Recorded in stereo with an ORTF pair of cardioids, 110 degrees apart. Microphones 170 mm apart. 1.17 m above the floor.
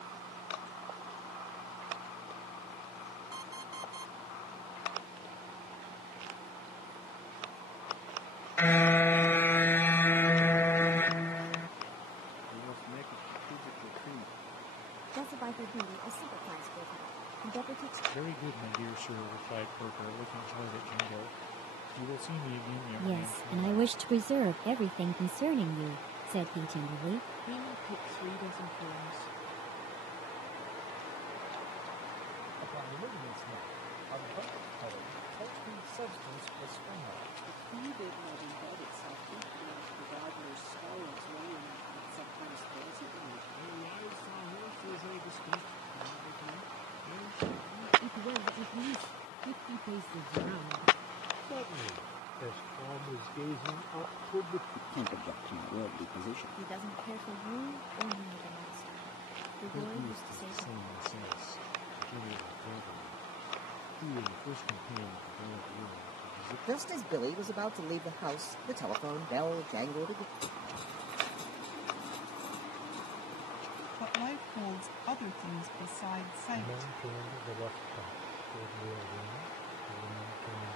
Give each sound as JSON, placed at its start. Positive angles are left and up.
{"t": 3.3, "sound": "an alarm clock", "azimuth_deg": -25}
{"t": 8.6, "sound": "a car horn", "azimuth_deg": 10}
{"t": 12.5, "sound": "a man speaking", "azimuth_deg": 60}
{"t": 15.1, "sound": "a woman speaking", "azimuth_deg": -20}
{"t": 18.1, "sound": "a man speaking", "azimuth_deg": 50}
{"t": 23.0, "sound": "a woman speaking", "azimuth_deg": -35}
{"t": 27.5, "sound": "a woman speaking", "azimuth_deg": 50}
{"t": 32.6, "sound": "a man speaking", "azimuth_deg": -35}
{"t": 37.5, "sound": "a woman speaking", "azimuth_deg": -35}
{"t": 43.5, "sound": "a man speaking", "azimuth_deg": 45}
{"t": 48.0, "sound": "a woman speaking", "azimuth_deg": -65}
{"t": 51.4, "sound": "a man speaking", "azimuth_deg": 10}
{"t": 54.8, "sound": "a man speaking", "azimuth_deg": 45}
{"t": 56.6, "sound": "a woman speaking", "azimuth_deg": 5}
{"t": 59.7, "sound": "a man speaking", "azimuth_deg": 55}
{"t": 66.7, "sound": "a man speaking", "azimuth_deg": -20}
{"t": 70.3, "sound": "keys jangling", "azimuth_deg": 30}
{"t": 74.0, "sound": "a woman speaking", "azimuth_deg": 45}
{"t": 76.5, "sound": "a man speaking", "azimuth_deg": -10}